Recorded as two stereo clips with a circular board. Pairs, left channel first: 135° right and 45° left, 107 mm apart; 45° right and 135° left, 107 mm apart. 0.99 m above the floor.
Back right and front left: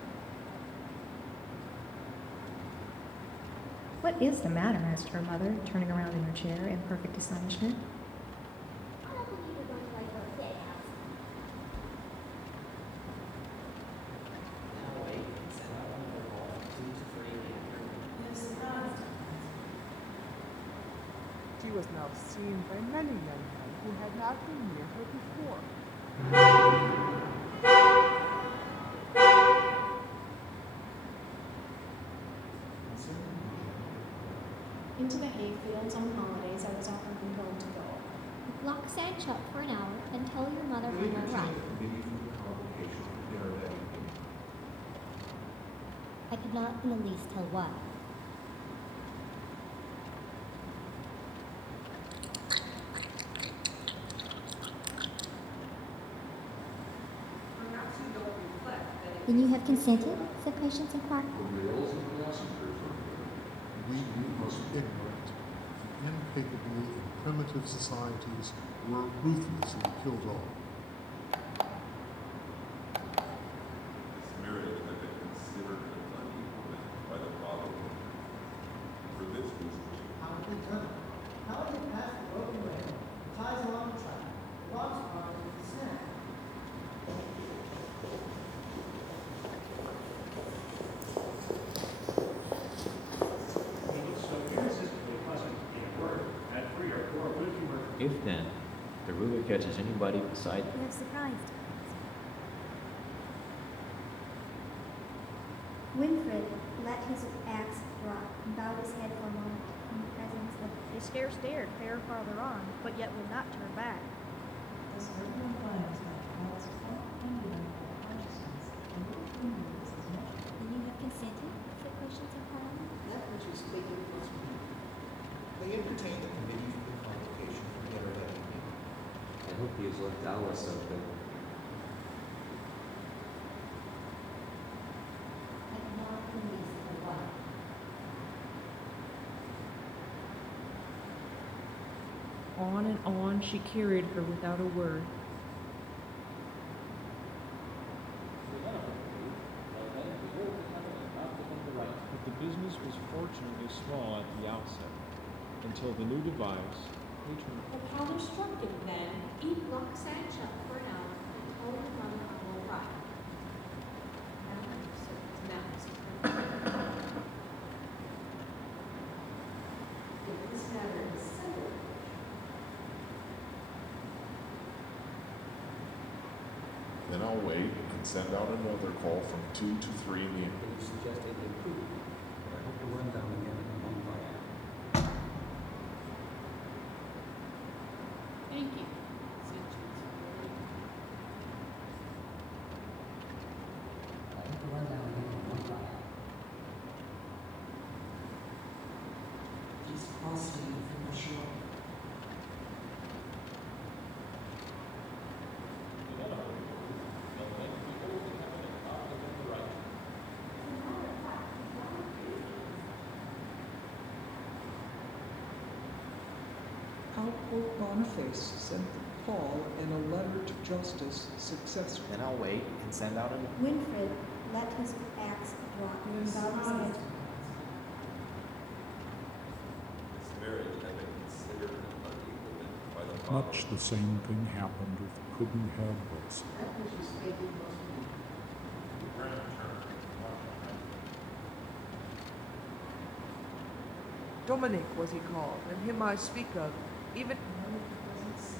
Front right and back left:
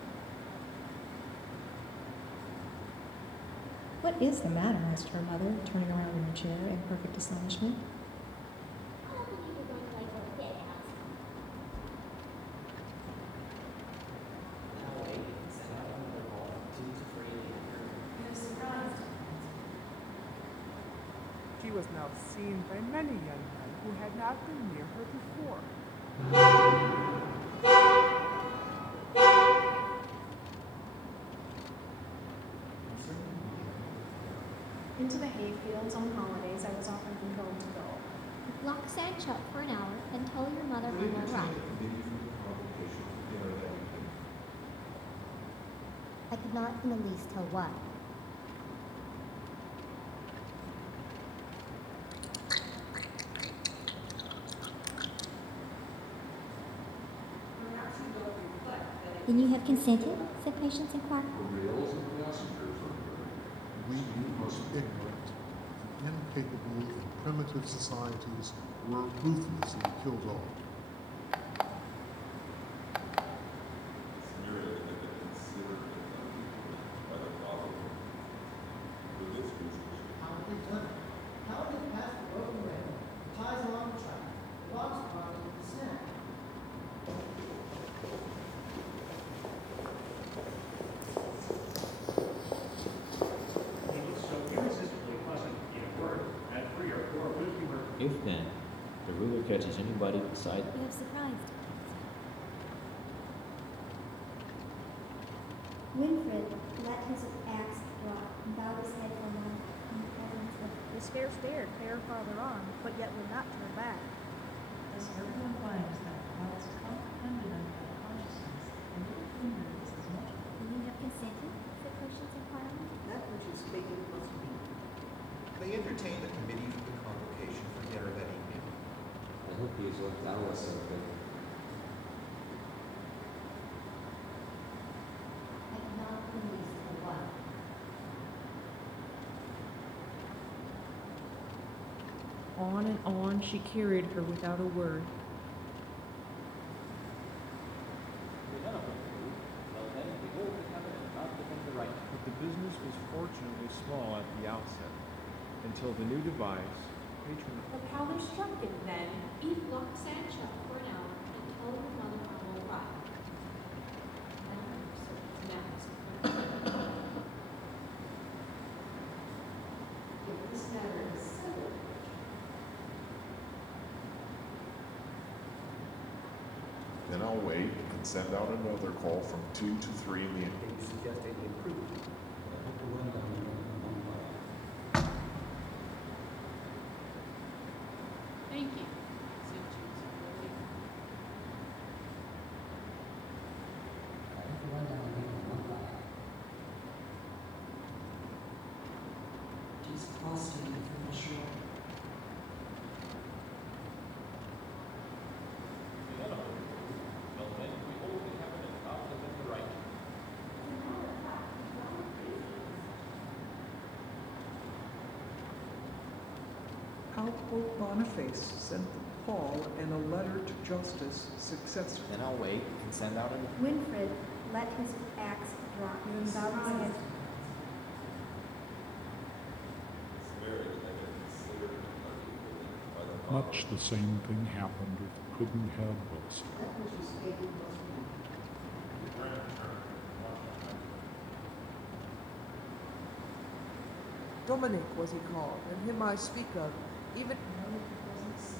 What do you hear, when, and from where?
4.0 s a woman speaking: 60° right, 1.2 m
9.0 s a woman speaking: 165° left, 3 m
11.7 s a whoosh: 105° right, 1.3 m
14.7 s a man speaking: 75° left, 3 m
18.1 s a woman speaking: 110° right, 9.5 m
21.6 s a woman speaking: 75° left, 0.6 m
26.2 s a car horn: 60° right, 9 m
32.9 s a man speaking: 120° right, 5 m
35.0 s a woman speaking: 65° left, 2 m
38.6 s a woman speaking: 5° left, 1.1 m
40.8 s a man speaking: 25° right, 8.5 m
46.3 s a woman speaking: 15° left, 1.1 m
52.1 s chewing: 5° left, 0.5 m
57.6 s a woman speaking: 50° right, 9.5 m
59.3 s a woman speaking: 95° left, 0.8 m
61.3 s a man speaking: 5° left, 10 m
63.8 s a man speaking: straight behind, 1.1 m
69.6 s an alarm clock: 55° left, 0.6 m
74.1 s a man speaking: 125° left, 6 m
80.2 s a man speaking: 70° right, 7 m
87.1 s running footsteps: 50° left, 8 m; by 94.7 s 100° right, 3.5 m
93.9 s a man speaking: 5° right, 9.5 m
98.0 s a man speaking: 55° right, 1.2 m
100.7 s a woman speaking: 70° right, 1.0 m
105.9 s a woman speaking: 135° left, 1.8 m
110.9 s a woman speaking: 150° left, 0.5 m
114.9 s a woman speaking: 140° right, 5.5 m
120.6 s a woman speaking: 115° right, 2.0 m
123.1 s a man speaking: 115° right, 3.5 m
125.5 s a man speaking: 130° right, 4 m
129.4 s a man speaking: 125° left, 2 m
135.7 s a woman speaking: 10° left, 7.5 m
142.6 s a woman speaking: 90° left, 0.8 m
148.4 s a man speaking: 35° left, 1.7 m
152.1 s a man speaking: 70° left, 0.6 m
157.7 s a woman speaking: 155° right, 3.5 m
159.7 s a woman speaking: 75° right, 3.5 m
166.2 s a cough: 25° right, 1.4 m
170.2 s a woman speaking: 65° right, 9.5 m
177.1 s a man speaking: 95° right, 1.6 m
180.6 s a man speaking: 65° left, 3 m
182.4 s a man speaking: 135° left, 4.5 m
184.9 s knocking: 130° right, 1.1 m
188.5 s a woman speaking: 35° left, 2.5 m
194.3 s a man speaking: 90° left, 6.5 m
199.8 s a woman speaking: 20° right, 9 m
206.0 s a man speaking: 125° right, 5 m
210.5 s a woman speaking: 70° right, 9 m
217.1 s a woman speaking: 20° left, 1.7 m
222.1 s a man speaking: 5° right, 1.2 m
223.6 s a woman speaking: 150° right, 2.5 m
226.0 s a woman speaking: 65° left, 6.5 m
230.1 s a man speaking: 45° right, 4.5 m
233.3 s a man speaking: 75° left, 0.6 m
236.5 s a man speaking: 35° right, 8 m
239.1 s a man speaking: 70° right, 6 m
244.5 s a woman speaking: 30° right, 0.9 m
247.5 s a woman speaking: 35° left, 1.7 m